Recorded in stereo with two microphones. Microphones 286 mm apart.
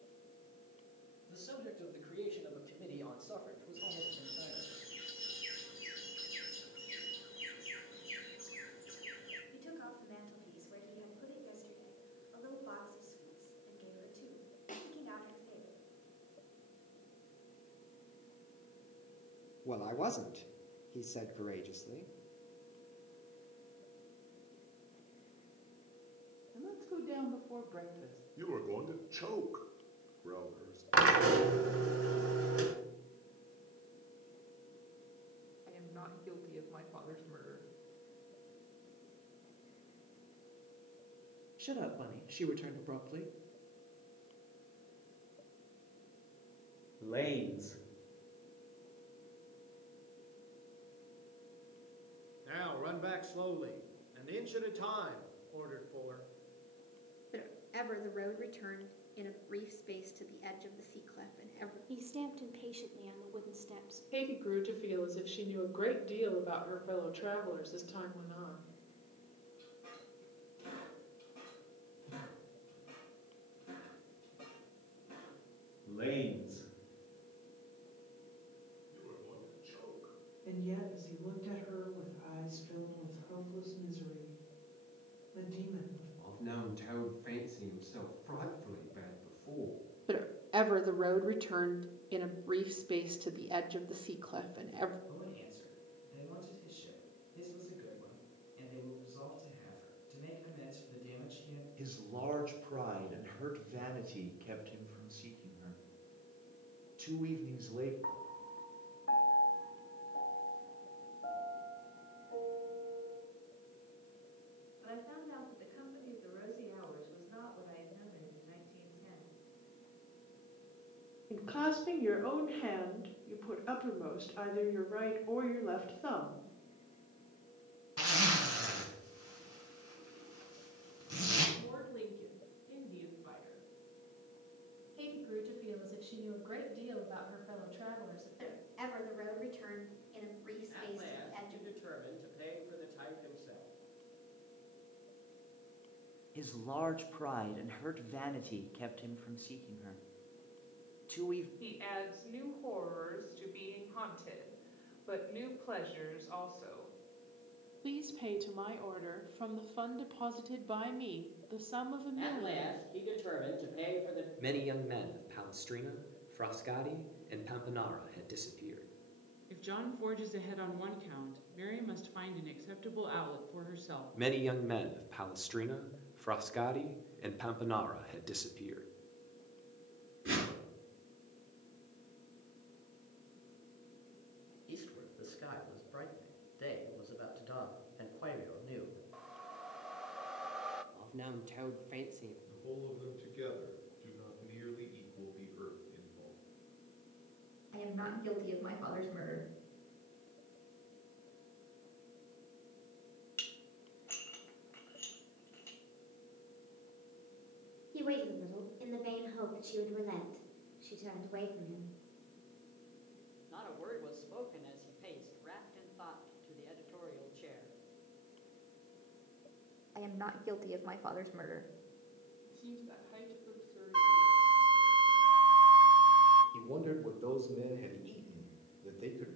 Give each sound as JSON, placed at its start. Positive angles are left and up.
{"t": 1.3, "sound": "a man speaking", "side_deg": 40, "distance_m": 3.0}
{"t": 3.8, "sound": "a bird", "side_deg": 45, "distance_m": 1.0}
{"t": 9.5, "sound": "a woman speaking", "side_deg": 45, "distance_m": 3.0}
{"t": 14.7, "sound": "a snare drum", "side_deg": 25, "distance_m": 1.0}
{"t": 19.6, "sound": "a man speaking", "side_deg": 25, "distance_m": 0.7}
{"t": 26.5, "sound": "a woman speaking", "side_deg": -10, "distance_m": 1.4}
{"t": 28.4, "sound": "a man speaking", "side_deg": -10, "distance_m": 0.9}
{"t": 30.9, "sound": "a drill", "side_deg": -50, "distance_m": 1.1}
{"t": 35.7, "sound": "a woman speaking", "side_deg": -5, "distance_m": 1.4}
{"t": 41.6, "sound": "a woman speaking", "side_deg": -30, "distance_m": 0.9}
{"t": 47.0, "sound": "a man speaking", "side_deg": 10, "distance_m": 1.7}
{"t": 52.5, "sound": "a man speaking", "side_deg": -45, "distance_m": 1.2}
{"t": 57.3, "sound": "a woman speaking", "side_deg": 35, "distance_m": 1.0}
{"t": 61.9, "sound": "a woman speaking", "side_deg": -20, "distance_m": 0.9}
{"t": 64.1, "sound": "a woman speaking", "side_deg": 20, "distance_m": 1.3}
{"t": 69.6, "sound": "a squeak", "side_deg": 70, "distance_m": 2.5}
{"t": 75.8, "sound": "a man speaking", "side_deg": 65, "distance_m": 3.5}
{"t": 78.9, "sound": "a man speaking", "side_deg": 65, "distance_m": 3.0}
{"t": 80.4, "sound": "a woman speaking", "side_deg": 25, "distance_m": 6.0}
{"t": 86.2, "sound": "a man speaking", "side_deg": 35, "distance_m": 3.0}
{"t": 90.1, "sound": "a woman speaking", "side_deg": -15, "distance_m": 0.8}
{"t": 95.1, "sound": "a man speaking", "side_deg": 65, "distance_m": 3.5}
{"t": 101.8, "sound": "a man speaking", "side_deg": -30, "distance_m": 1.3}
{"t": 108.0, "sound": "a piano", "side_deg": 45, "distance_m": 1.2}
{"t": 114.8, "sound": "a woman speaking", "side_deg": 80, "distance_m": 5.0}
{"t": 121.3, "sound": "a woman speaking", "side_deg": 5, "distance_m": 1.3}
{"t": 128.0, "sound": "a zipper", "side_deg": 55, "distance_m": 2.0}
{"t": 131.6, "sound": "a woman speaking", "side_deg": 45, "distance_m": 4.5}
{"t": 135.0, "sound": "a woman speaking", "side_deg": -20, "distance_m": 3.5}
{"t": 138.4, "sound": "a woman speaking", "side_deg": 0, "distance_m": 4.0}
{"t": 140.7, "sound": "a man speaking", "side_deg": 60, "distance_m": 3.0}
{"t": 146.3, "sound": "a man speaking", "side_deg": 5, "distance_m": 0.8}
{"t": 151.6, "sound": "a woman speaking", "side_deg": 5, "distance_m": 2.5}
{"t": 157.8, "sound": "a woman speaking", "side_deg": -20, "distance_m": 0.8}
{"t": 162.2, "sound": "a man speaking", "side_deg": 20, "distance_m": 1.4}
{"t": 164.4, "sound": "a man speaking", "side_deg": -35, "distance_m": 1.2}
{"t": 169.5, "sound": "a woman speaking", "side_deg": -40, "distance_m": 1.1}
{"t": 174.1, "sound": "a man speaking", "side_deg": 0, "distance_m": 0.9}
{"t": 180.2, "sound": "a whoosh", "side_deg": -45, "distance_m": 3.0}
{"t": 184.7, "sound": "a man speaking", "side_deg": 55, "distance_m": 1.7}
{"t": 189.1, "sound": "a whoosh", "side_deg": 0, "distance_m": 0.5}
{"t": 190.9, "sound": "a man speaking", "side_deg": -25, "distance_m": 0.9}
{"t": 192.5, "sound": "a man speaking", "side_deg": 45, "distance_m": 4.5}
{"t": 197.7, "sound": "a woman speaking", "side_deg": 80, "distance_m": 5.0}
{"t": 203.4, "sound": "dishes clattering", "side_deg": 10, "distance_m": 1.5}
{"t": 207.9, "sound": "a woman speaking", "side_deg": -30, "distance_m": 1.8}
{"t": 213.5, "sound": "a man speaking", "side_deg": 5, "distance_m": 1.6}
{"t": 219.9, "sound": "a woman speaking", "side_deg": -10, "distance_m": 0.9}
{"t": 222.4, "sound": "a woman speaking", "side_deg": -15, "distance_m": 3.5}
{"t": 223.9, "sound": "a flute", "side_deg": 60, "distance_m": 0.7}
{"t": 226.5, "sound": "a man speaking", "side_deg": -20, "distance_m": 1.6}